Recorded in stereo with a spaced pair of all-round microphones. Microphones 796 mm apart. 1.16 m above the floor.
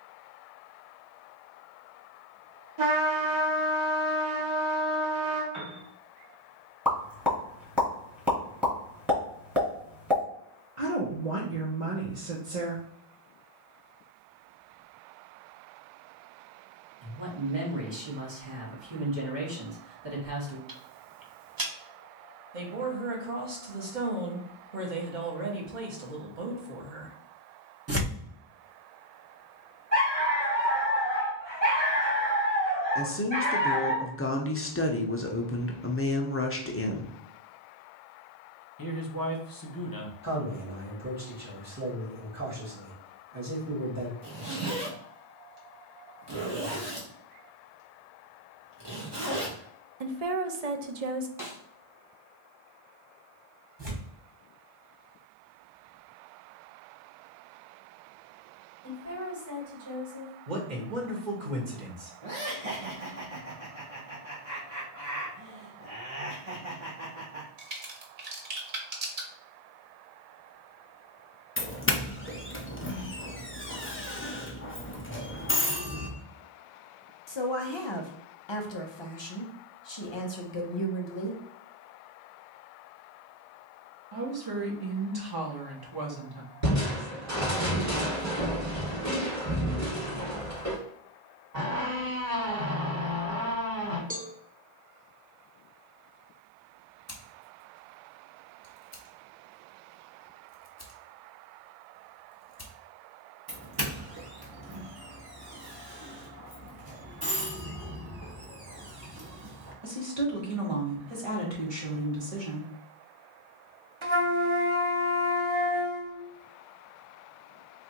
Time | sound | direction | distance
2.8 | a trumpet | 35° right (ahead or behind) | 1.9 m
5.5 | a piano | 40° right (ahead or behind) | 2.0 m
6.8 | a pop | centre (ahead or behind) | 1.7 m
10.8 | a woman speaking | 60° right (ahead or behind) | 1.0 m
17.0 | a man speaking | 35° right (ahead or behind) | 1.7 m
20.7 | ticking | 30° right (ahead or behind) | 0.7 m
22.5 | a woman speaking | 70° right (ahead or behind) | 1.3 m
27.9 | tearing paper | 20° right (ahead or behind) | 1.1 m
29.9 | a dog barking | 20° right (ahead or behind) | 2 m
33.0 | a woman speaking | 20° left (ahead or behind) | 0.5 m
38.8 | a man speaking | 25° left (ahead or behind) | 0.8 m
40.2 | a man speaking | 20° right (ahead or behind) | 1.6 m
44.2 | a zipper | 30° right (ahead or behind) | 1.4 m
50.0 | a woman speaking | 55° right (ahead or behind) | 0.7 m
51.4 | a snare drum | 5° right (ahead or behind) | 1.3 m
53.8 | tearing paper | 30° right (ahead or behind) | 2.5 m
58.8 | a woman speaking | 35° right (ahead or behind) | 2.5 m
60.5 | a man speaking | 65° right (ahead or behind) | 1.2 m
62.2 | laughter | 45° right (ahead or behind) | 1.5 m
67.6 | a crack | 75° right (ahead or behind) | 1.2 m
71.6 | a doorbell | 15° left (ahead or behind) | 0.6 m
77.3 | a woman speaking | 35° left (ahead or behind) | 0.9 m
84.1 | a woman speaking | 30° right (ahead or behind) | 1.1 m
86.6 | crushing | 40° right (ahead or behind) | 2.0 m
91.5 | a squeak | 55° right (ahead or behind) | 2.5 m
94.1 | a cowbell | 10° right (ahead or behind) | 0.6 m
97.1 | scissors | 20° left (ahead or behind) | 1.0 m
103.5 | a doorbell | 30° right (ahead or behind) | 1.0 m
109.8 | a woman speaking | 45° right (ahead or behind) | 1.7 m
114.0 | a flute | 40° right (ahead or behind) | 0.9 m